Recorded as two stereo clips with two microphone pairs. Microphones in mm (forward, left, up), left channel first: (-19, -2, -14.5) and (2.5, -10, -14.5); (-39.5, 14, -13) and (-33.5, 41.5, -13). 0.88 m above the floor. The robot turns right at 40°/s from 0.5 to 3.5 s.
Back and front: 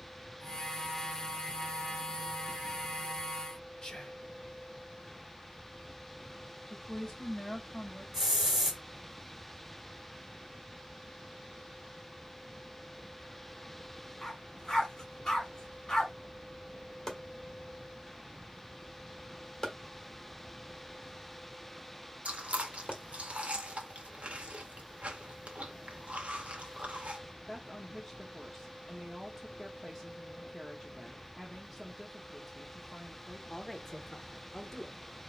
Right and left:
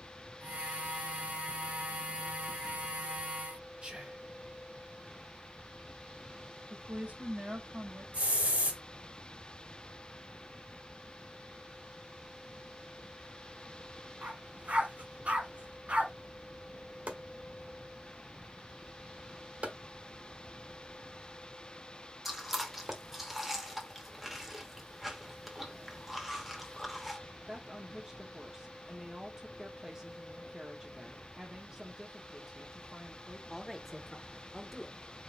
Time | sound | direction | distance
3.8 | whispering | 120° left | 1.3 m
6.7 | a woman speaking | 90° left | 1.8 m
8.1 | a hiss | 60° left | 1.4 m
14.2 | a dog barking | 95° left | 1.7 m
17.1 | chopping | 95° left | 1.3 m
22.2 | chewing | straight ahead | 0.8 m
27.5 | a woman speaking | 90° left | 0.9 m
33.5 | a woman speaking | 170° left | 0.8 m